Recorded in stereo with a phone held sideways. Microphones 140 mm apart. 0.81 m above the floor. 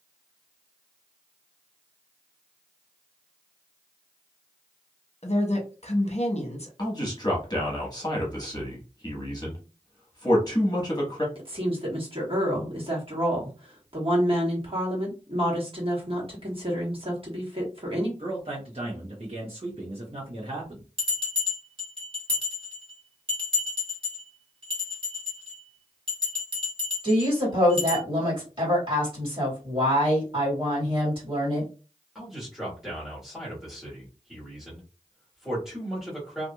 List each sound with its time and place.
5.2 s a woman speaking: 50° left (ahead or behind), 0.8 m
6.8 s a man speaking: 30° left (ahead or behind), 1.1 m
11.3 s a woman speaking: 40° right (ahead or behind), 1.5 m
18.2 s a man speaking: 45° right (ahead or behind), 1.0 m
21.0 s a bell: 40° right (ahead or behind), 1.3 m
27.0 s a woman speaking: 35° right (ahead or behind), 1.9 m
32.1 s a man speaking: centre (ahead or behind), 1.5 m